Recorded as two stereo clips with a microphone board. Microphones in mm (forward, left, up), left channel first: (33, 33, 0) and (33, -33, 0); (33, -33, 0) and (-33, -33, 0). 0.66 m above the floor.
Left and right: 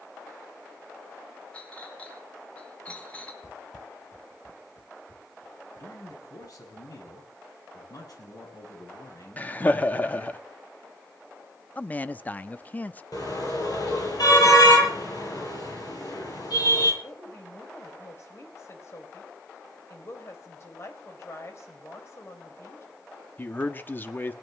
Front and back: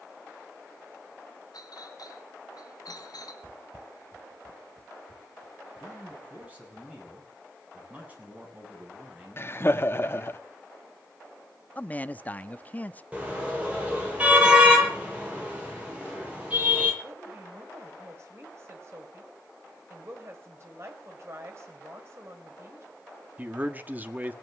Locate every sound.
1.5 s a clink: 20° left, 3 m
3.4 s footsteps: 125° left, 1.2 m; by 6.8 s 140° left, 4 m
5.8 s a man speaking: 115° left, 7.5 m
9.4 s laughter: 35° left, 1.0 m
11.8 s a man speaking: 45° left, 0.6 m
13.1 s a car horn: 110° left, 9 m
17.0 s a woman speaking: 135° left, 3.5 m
23.4 s a man speaking: 130° left, 1.4 m